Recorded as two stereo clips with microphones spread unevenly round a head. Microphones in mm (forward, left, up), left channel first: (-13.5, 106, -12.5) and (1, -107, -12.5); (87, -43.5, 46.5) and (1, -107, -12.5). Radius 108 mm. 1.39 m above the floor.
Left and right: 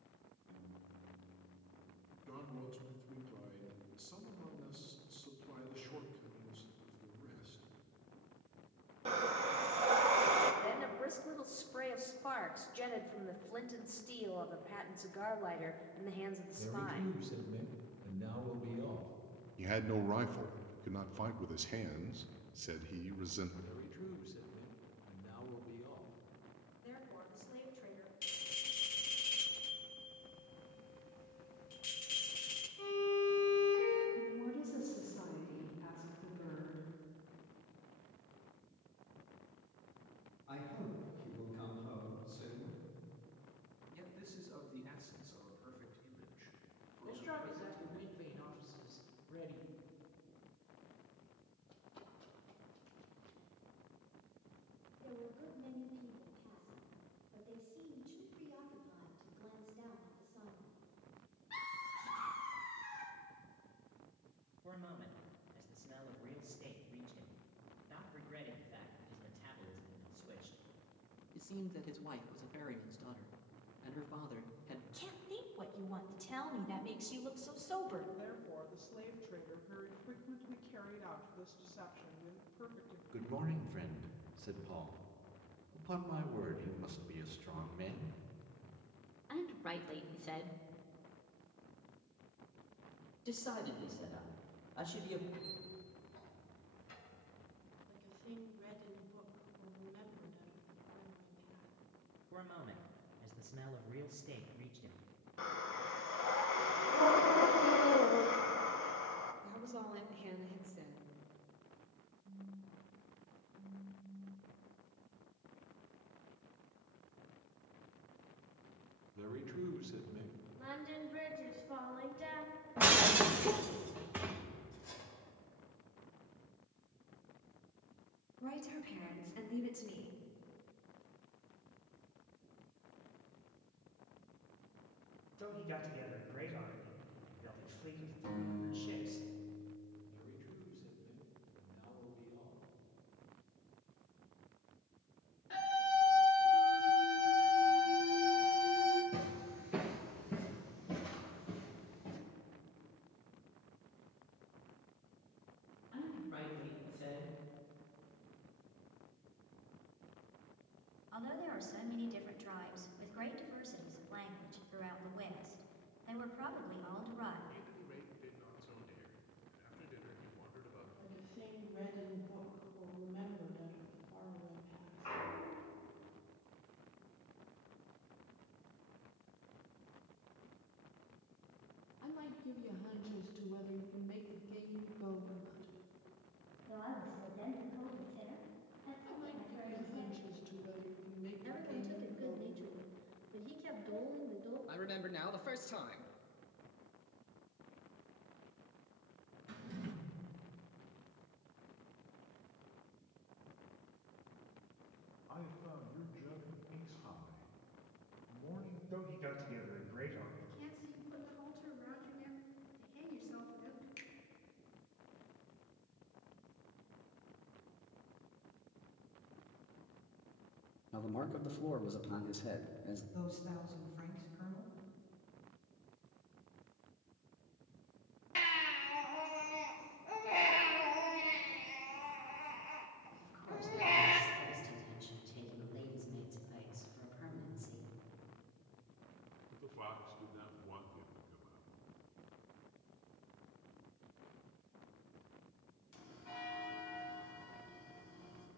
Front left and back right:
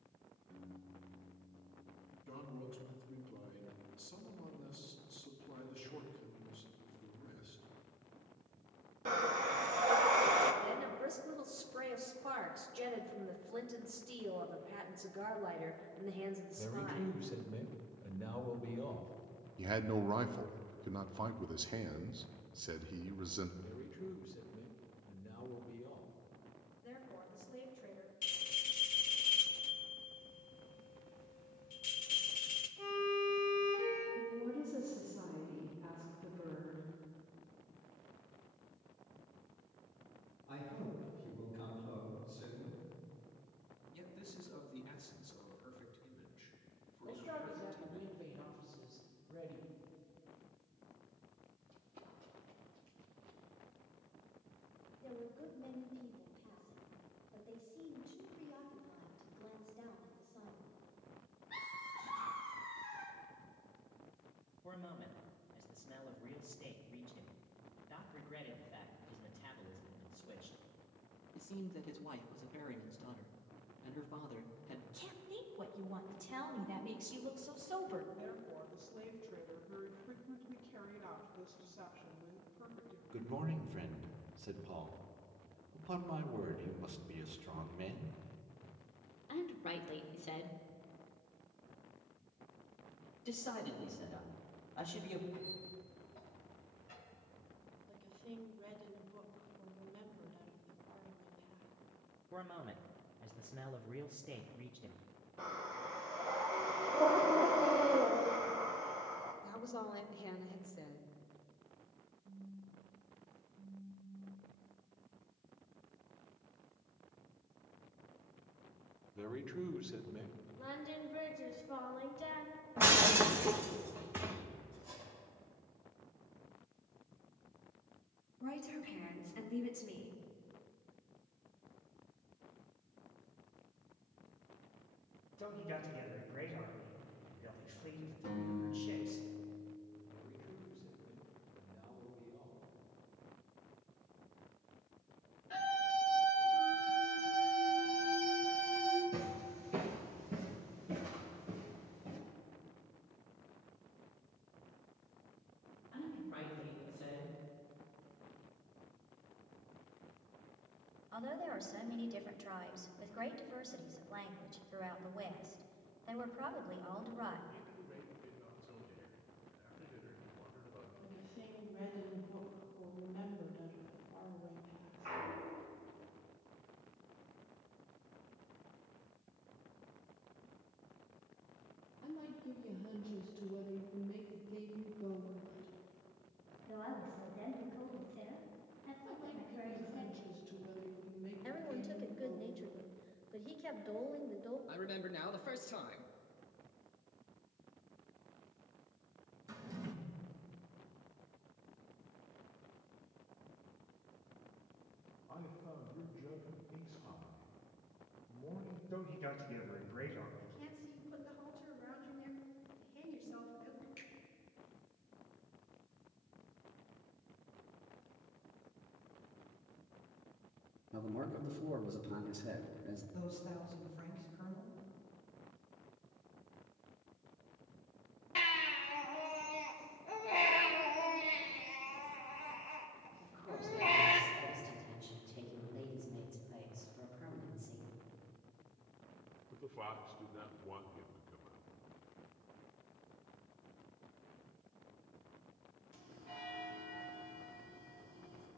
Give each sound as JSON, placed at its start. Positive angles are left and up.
{"t": 0.5, "sound": "a piano", "azimuth_deg": 110, "distance_m": 3.5}
{"t": 2.3, "sound": "a man speaking", "azimuth_deg": 5, "distance_m": 3.0}
{"t": 9.1, "sound": "breathing", "azimuth_deg": -140, "distance_m": 1.1}
{"t": 10.6, "sound": "a woman speaking", "azimuth_deg": 175, "distance_m": 1.0}
{"t": 16.6, "sound": "a man speaking", "azimuth_deg": -35, "distance_m": 2.0}
{"t": 19.6, "sound": "a man speaking", "azimuth_deg": -140, "distance_m": 0.5}
{"t": 23.6, "sound": "a man speaking", "azimuth_deg": 70, "distance_m": 1.0}
{"t": 26.8, "sound": "a woman speaking", "azimuth_deg": 75, "distance_m": 2.0}
{"t": 28.2, "sound": "a bell", "azimuth_deg": 50, "distance_m": 0.6}
{"t": 32.8, "sound": "a violin", "azimuth_deg": 125, "distance_m": 4.5}
{"t": 34.1, "sound": "a woman speaking", "azimuth_deg": 135, "distance_m": 2.5}
{"t": 40.5, "sound": "a man speaking", "azimuth_deg": 90, "distance_m": 4.0}
{"t": 43.9, "sound": "a man speaking", "azimuth_deg": -5, "distance_m": 3.5}
{"t": 47.0, "sound": "a man speaking", "azimuth_deg": 115, "distance_m": 1.2}
{"t": 51.7, "sound": "running footsteps", "azimuth_deg": 155, "distance_m": 2.0}
{"t": 55.0, "sound": "a woman speaking", "azimuth_deg": -25, "distance_m": 2.0}
{"t": 61.5, "sound": "laughter", "azimuth_deg": 85, "distance_m": 3.5}
{"t": 64.6, "sound": "a man speaking", "azimuth_deg": -10, "distance_m": 1.9}
{"t": 71.3, "sound": "a man speaking", "azimuth_deg": 40, "distance_m": 0.7}
{"t": 74.9, "sound": "a woman speaking", "azimuth_deg": 180, "distance_m": 1.7}
{"t": 78.1, "sound": "a woman speaking", "azimuth_deg": 165, "distance_m": 0.7}
{"t": 83.1, "sound": "a man speaking", "azimuth_deg": -130, "distance_m": 1.1}
{"t": 89.3, "sound": "a woman speaking", "azimuth_deg": 10, "distance_m": 0.9}
{"t": 93.2, "sound": "a man speaking", "azimuth_deg": 25, "distance_m": 2.5}
{"t": 95.3, "sound": "a squeak", "azimuth_deg": 65, "distance_m": 2.5}
{"t": 97.9, "sound": "a woman speaking", "azimuth_deg": -105, "distance_m": 1.9}
{"t": 102.3, "sound": "a man speaking", "azimuth_deg": -105, "distance_m": 0.6}
{"t": 105.4, "sound": "breathing", "azimuth_deg": 125, "distance_m": 0.7}
{"t": 109.4, "sound": "a woman speaking", "azimuth_deg": -25, "distance_m": 1.1}
{"t": 112.2, "sound": "a phone buzzing", "azimuth_deg": -115, "distance_m": 1.0}
{"t": 119.2, "sound": "a man speaking", "azimuth_deg": -60, "distance_m": 1.0}
{"t": 120.6, "sound": "singing", "azimuth_deg": -5, "distance_m": 1.7}
{"t": 122.8, "sound": "breaking glass", "azimuth_deg": -20, "distance_m": 0.6}
{"t": 124.7, "sound": "cutlery clinking", "azimuth_deg": 130, "distance_m": 2.5}
{"t": 128.4, "sound": "a woman speaking", "azimuth_deg": 40, "distance_m": 1.9}
{"t": 135.4, "sound": "a man speaking", "azimuth_deg": 25, "distance_m": 4.0}
{"t": 138.2, "sound": "a guitar", "azimuth_deg": 40, "distance_m": 3.0}
{"t": 140.1, "sound": "a man speaking", "azimuth_deg": 125, "distance_m": 4.5}
{"t": 145.5, "sound": "a scream", "azimuth_deg": 55, "distance_m": 1.3}
{"t": 149.1, "sound": "footsteps", "azimuth_deg": -115, "distance_m": 1.5}
{"t": 155.9, "sound": "a woman speaking", "azimuth_deg": 60, "distance_m": 3.0}
{"t": 161.1, "sound": "a woman speaking", "azimuth_deg": -95, "distance_m": 1.7}
{"t": 167.5, "sound": "a man speaking", "azimuth_deg": 140, "distance_m": 1.2}
{"t": 171.0, "sound": "a woman speaking", "azimuth_deg": 35, "distance_m": 2.5}
{"t": 175.0, "sound": "a clunk", "azimuth_deg": 155, "distance_m": 2.5}
{"t": 182.0, "sound": "a woman speaking", "azimuth_deg": 100, "distance_m": 0.8}
{"t": 186.7, "sound": "a woman speaking", "azimuth_deg": 30, "distance_m": 3.0}
{"t": 189.1, "sound": "a woman speaking", "azimuth_deg": 120, "distance_m": 3.5}
{"t": 191.4, "sound": "a woman speaking", "azimuth_deg": -50, "distance_m": 1.8}
{"t": 194.7, "sound": "a man speaking", "azimuth_deg": 45, "distance_m": 0.5}
{"t": 199.5, "sound": "a drawer", "azimuth_deg": -65, "distance_m": 0.9}
{"t": 205.3, "sound": "a man speaking", "azimuth_deg": 100, "distance_m": 1.1}
{"t": 208.9, "sound": "a man speaking", "azimuth_deg": -5, "distance_m": 1.7}
{"t": 210.4, "sound": "a woman speaking", "azimuth_deg": 60, "distance_m": 3.5}
{"t": 214.0, "sound": "a finger snap", "azimuth_deg": 85, "distance_m": 1.1}
{"t": 220.9, "sound": "a man speaking", "azimuth_deg": 160, "distance_m": 0.8}
{"t": 223.1, "sound": "a man speaking", "azimuth_deg": 55, "distance_m": 3.5}
{"t": 228.3, "sound": "a baby crying", "azimuth_deg": 35, "distance_m": 1.3}
{"t": 233.2, "sound": "a woman speaking", "azimuth_deg": 125, "distance_m": 4.0}
{"t": 239.5, "sound": "a man speaking", "azimuth_deg": -75, "distance_m": 0.8}
{"t": 245.9, "sound": "a bell", "azimuth_deg": 95, "distance_m": 3.5}